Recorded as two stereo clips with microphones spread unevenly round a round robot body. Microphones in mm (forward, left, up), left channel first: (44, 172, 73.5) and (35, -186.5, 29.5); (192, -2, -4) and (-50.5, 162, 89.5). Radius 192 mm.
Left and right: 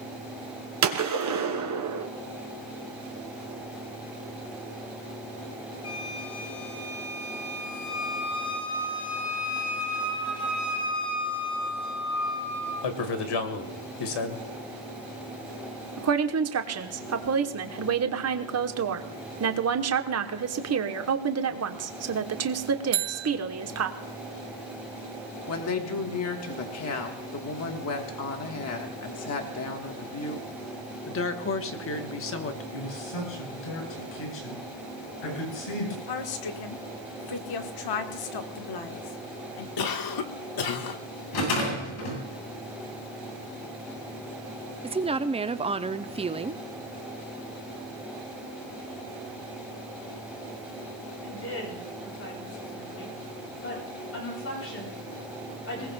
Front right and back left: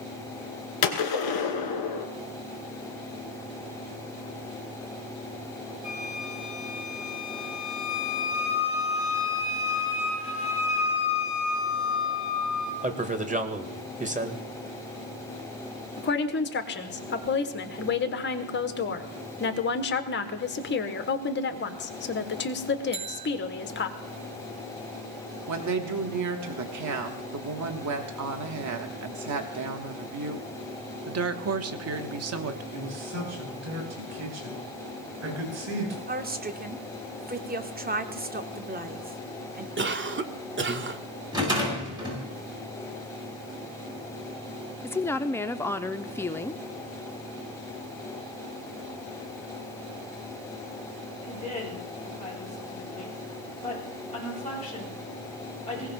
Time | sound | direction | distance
0.8 | a gunshot | 45° right | 2.5 m
5.8 | a flute | 10° left | 6.5 m
12.8 | a man speaking | 75° left | 2 m
16.0 | a woman speaking | 60° right | 1.2 m
22.9 | a bell | 135° right | 1.0 m
25.5 | a woman speaking | 125° left | 1.5 m
31.1 | a woman speaking | 125° left | 1.2 m
32.7 | a man speaking | 110° left | 9 m
36.1 | a woman speaking | 80° left | 1.5 m
39.8 | a cough | 90° left | 1.5 m
41.3 | a rattle | 65° left | 8 m
44.8 | a woman speaking | 55° right | 0.7 m
51.2 | a woman speaking | 35° left | 9.5 m